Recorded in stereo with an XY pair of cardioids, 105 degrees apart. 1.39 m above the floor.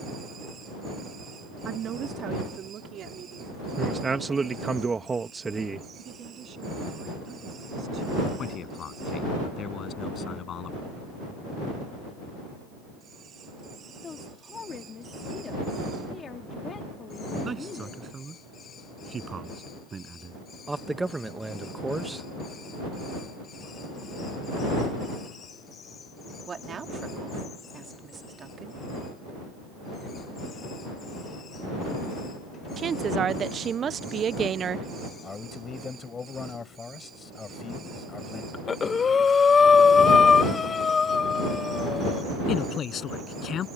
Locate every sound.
1.6 s a woman speaking: 60° right; by 3.7 s 70° right
3.8 s a man speaking: 30° right
6.0 s a woman speaking: 60° right
8.4 s a man speaking: 55° left
14.0 s a woman speaking: 45° left
17.4 s a man speaking: 35° right
20.7 s a man speaking: 15° right
26.5 s a woman speaking: 45° right
32.8 s a woman speaking: 50° right
35.2 s a man speaking: 35° left
38.5 s breathing: 35° left
42.5 s a man speaking: 60° left